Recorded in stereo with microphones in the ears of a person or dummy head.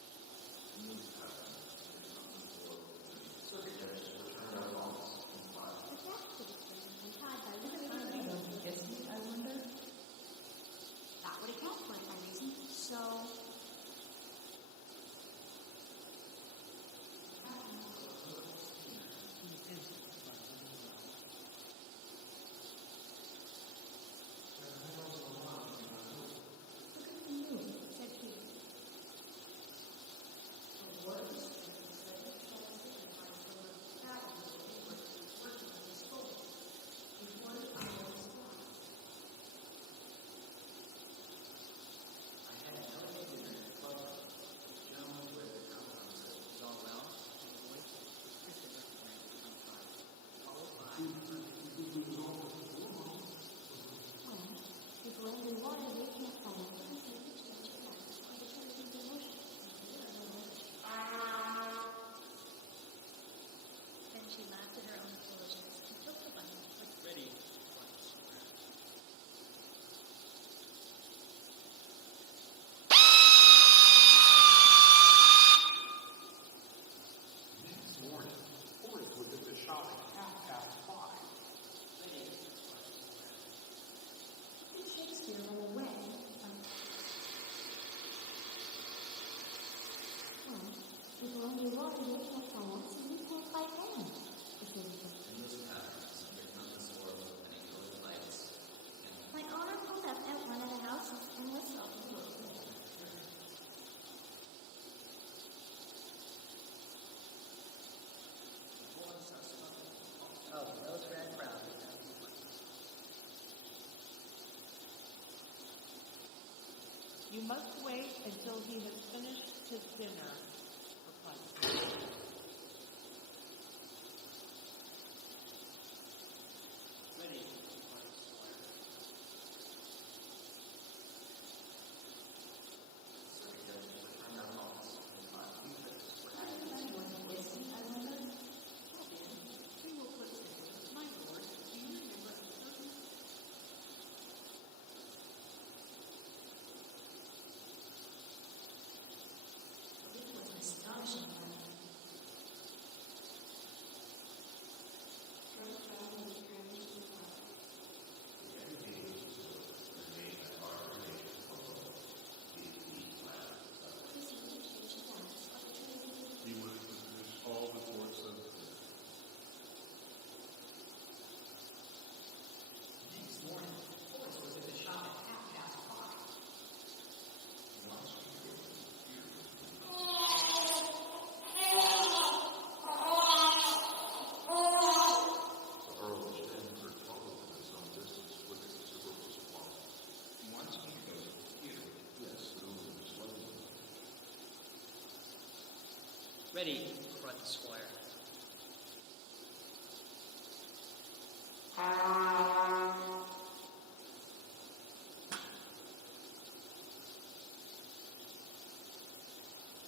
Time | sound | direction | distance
0.6 | a man speaking | 55° left (ahead or behind) | 1.9 m
3.4 | a man speaking | 40° left (ahead or behind) | 1.8 m
5.9 | a woman speaking | 45° left (ahead or behind) | 0.5 m
7.6 | a woman speaking | 15° right (ahead or behind) | 1.3 m
11.2 | a woman speaking | 75° left (ahead or behind) | 0.8 m
17.2 | a man speaking | 70° left (ahead or behind) | 3.5 m
19.4 | a man speaking | 65° left (ahead or behind) | 0.5 m
24.6 | a man speaking | 20° right (ahead or behind) | 3.5 m
26.9 | a woman speaking | 65° right (ahead or behind) | 1.1 m
30.8 | a woman speaking | 75° left (ahead or behind) | 1.8 m
37.7 | tearing paper | 70° left (ahead or behind) | 1.3 m
42.5 | a man speaking | 75° right (ahead or behind) | 1.6 m
46.5 | a man speaking | 65° right (ahead or behind) | 0.7 m
50.8 | a man speaking | 75° left (ahead or behind) | 1.3 m
54.2 | a woman speaking | 70° left (ahead or behind) | 1.0 m
56.8 | a woman speaking | 75° left (ahead or behind) | 1.5 m
60.8 | a trumpet | 30° right (ahead or behind) | 4 m
64.1 | a woman speaking | 60° right (ahead or behind) | 0.9 m
67.0 | a man speaking | 60° left (ahead or behind) | 0.7 m
72.9 | a drill | 80° right | 0.5 m
77.5 | a man speaking | 25° left (ahead or behind) | 1.4 m
82.0 | a man speaking | 65° left (ahead or behind) | 1.4 m
84.6 | a woman speaking | 65° left (ahead or behind) | 0.9 m
86.6 | a buzzer | 50° right (ahead or behind) | 2.5 m
90.4 | a woman speaking | 80° left | 0.6 m
95.2 | a man speaking | 80° right | 1.9 m
99.3 | a woman speaking | 50° right (ahead or behind) | 0.7 m
101.9 | a man speaking | 30° left (ahead or behind) | 2.5 m
108.8 | a man speaking | 60° right (ahead or behind) | 0.8 m
110.5 | a man speaking | 15° right (ahead or behind) | 1.1 m
117.3 | a woman speaking | 45° left (ahead or behind) | 0.6 m
121.6 | a door slam | 50° left (ahead or behind) | 2.5 m
127.2 | a man speaking | 55° left (ahead or behind) | 1.1 m
133.3 | a man speaking | 85° right | 2.0 m
136.3 | a woman speaking | 25° left (ahead or behind) | 1.7 m
138.9 | a woman speaking | 70° left (ahead or behind) | 1.0 m
150.1 | a woman speaking | 75° right (ahead or behind) | 1.8 m
155.4 | a woman speaking | 65° left (ahead or behind) | 2.5 m
158.4 | a man speaking | 65° left (ahead or behind) | 3 m
164.0 | a woman speaking | 70° right (ahead or behind) | 1.5 m
166.4 | a man speaking | 55° right (ahead or behind) | 0.6 m
173.0 | a man speaking | 45° left (ahead or behind) | 2.5 m
177.7 | a man speaking | 60° right (ahead or behind) | 3 m
179.8 | a baby crying | 5° left (ahead or behind) | 2.5 m
185.9 | a man speaking | 10° left (ahead or behind) | 1.6 m
190.4 | a man speaking | 55° left (ahead or behind) | 1.5 m
192.2 | a man speaking | centre (ahead or behind) | 1.2 m
196.5 | a man speaking | 5° right (ahead or behind) | 0.7 m
201.7 | a trumpet | 55° left (ahead or behind) | 1.6 m
205.3 | a pop | 60° right (ahead or behind) | 0.7 m